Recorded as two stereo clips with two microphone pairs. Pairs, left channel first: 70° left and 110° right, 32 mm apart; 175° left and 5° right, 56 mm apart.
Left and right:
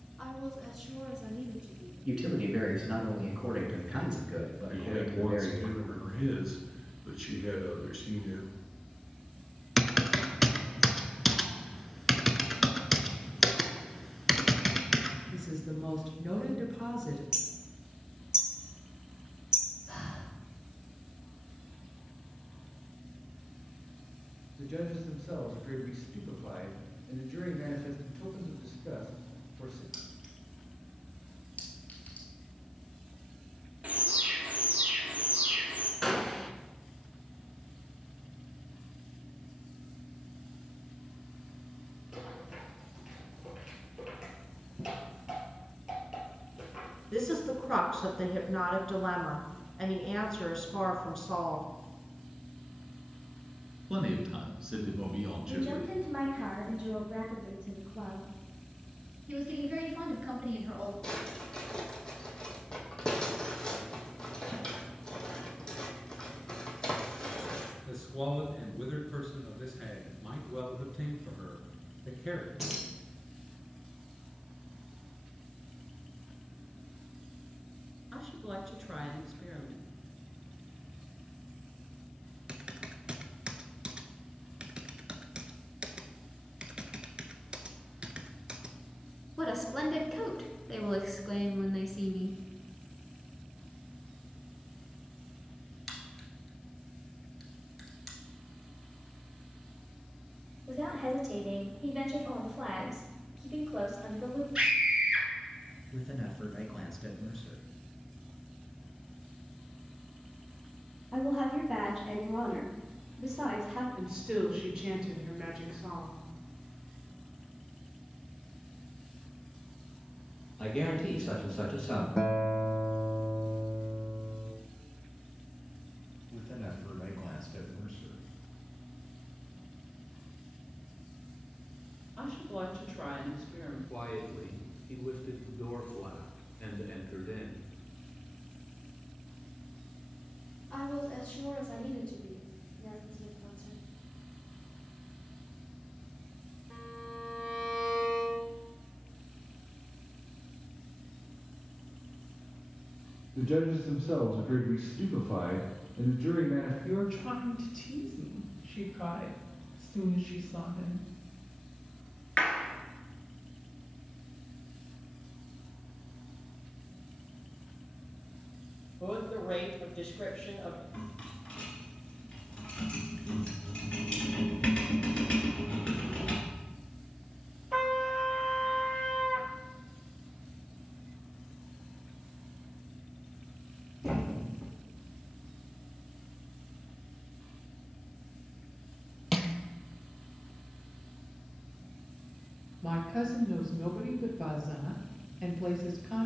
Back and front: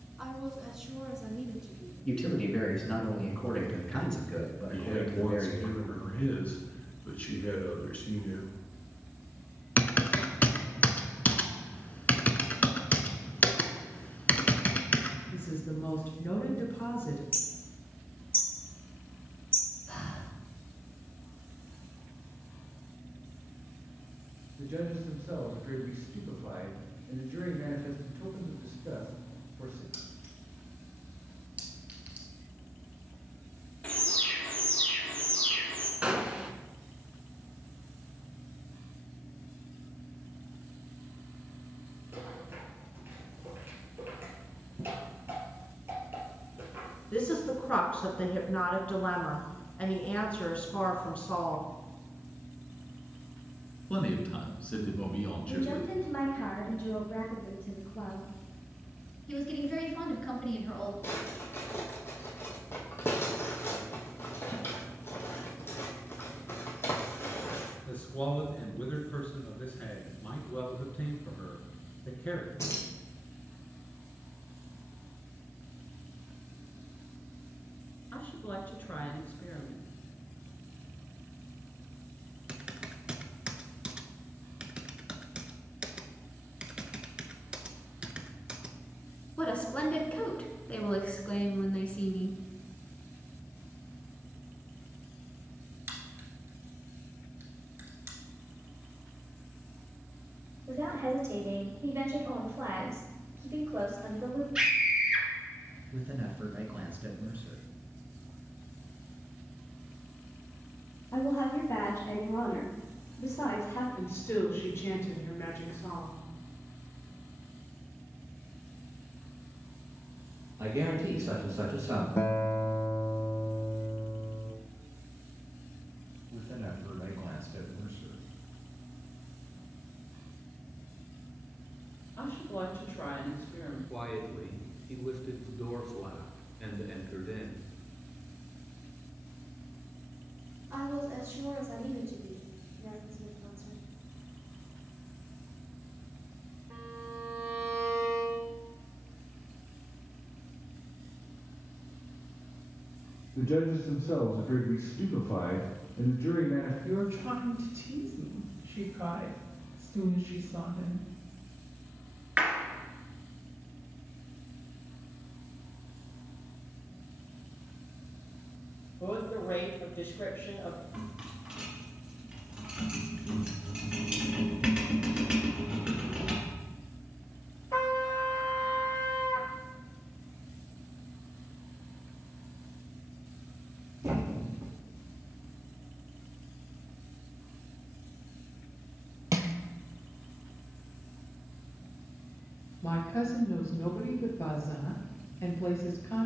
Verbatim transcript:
Utility varies not only according to the kinds of good, but He according had to the wants, very can't remember his, but she had others, he knew. This is the most noted deposit. The judges themselves appear to be stupefied, and the jury manifested tokens of disgust for six. This is the crux of the hypnotic dilemma, and the answer is far from solved. Plenty of time, said de Beaumont cheerfully. He jumped into my car and drove rapidly to the club. He was getting very fond of company in her old... The squalid and withered person of this hag might well have obtained for her the character. I should like to try an experiment. What a splendid coat, they will exclaim when they see me. Without hesitating, he ventured on flags, keeping close under the loop. With an effort, I glanced at Mercer. I will have your badge and your honor. Besides, how... And still she chanted her magic song. I guarantee such and such a sum. With an effort, I glanced at Mercer. I should like to try an experiment. Quietly, he lifted the door flap and entered in. I was as sure as I needed to be that it was Miss Munson. The judges themselves appeared to be stupefied, and the jury manifested. You're trying to tease me, she cried, as soon as she saw him. Would the rate of description of my cousin knows nobody but Bazin and places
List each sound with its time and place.
0.2 s a woman speaking: 70° left, 1.1 m; by 1.9 s 75° right, 1.4 m
2.0 s a man speaking: 135° right, 1.2 m
4.7 s a man speaking: 170° left, 1.6 m
9.8 s typing on a keyboard: 155° left, 0.5 m
15.3 s a woman speaking: 160° left, 1.5 m
17.3 s hammering: 55° right, 1.1 m
19.9 s breathing: 125° left, 1.9 m
24.6 s a man speaking: 15° right, 1.8 m
29.9 s keys jangling: 25° right, 1.7 m
31.6 s a clink: 50° left, 1.7 m
33.8 s an alarm: 130° right, 1.2 m
36.0 s a gunshot: straight ahead, 0.7 m
42.1 s a rattle: 40° right, 2.5 m
47.1 s a woman speaking: 135° left, 1.4 m
53.9 s a man speaking: 155° right, 1.3 m
55.5 s a woman speaking: 145° right, 2 m
59.3 s a woman speaking: 115° right, 1.8 m
61.0 s a drawer: 130° left, 1.3 m
67.9 s a man speaking: 150° left, 1.5 m
72.6 s keys jangling: 165° left, 1.7 m
78.1 s a woman speaking: 165° left, 1.3 m
82.5 s typing on a keyboard: 70° right, 0.6 m
89.4 s a woman speaking: 150° left, 1.2 m
95.9 s a crack: 15° right, 1.6 m
100.7 s a woman speaking: 30° right, 3 m
104.5 s a scream: 50° right, 1.3 m
105.9 s a man speaking: 5° right, 1.2 m
111.1 s a woman speaking: 170° left, 2.5 m
114.0 s a woman speaking: straight behind, 2.5 m
120.6 s a man speaking: 5° left, 2 m
122.2 s a guitar: 135° left, 1.0 m
126.3 s a man speaking: 10° right, 2.5 m
132.2 s a woman speaking: 145° left, 3 m
133.9 s a man speaking: 90° left, 1.6 m
140.7 s a woman speaking: 20° left, 2 m
146.7 s a violin: 40° right, 1.3 m
153.3 s a man speaking: 160° left, 3 m
156.8 s a woman speaking: 10° right, 2 m
162.4 s a clap: 40° left, 1.7 m
169.0 s a man speaking: 135° left, 2.5 m
170.9 s a rattle: 55° left, 2.0 m
177.7 s a trumpet: 165° left, 1.3 m
184.0 s a thud: 25° right, 1.9 m
189.3 s crushing: 20° right, 0.5 m
192.8 s a woman speaking: 165° left, 1.9 m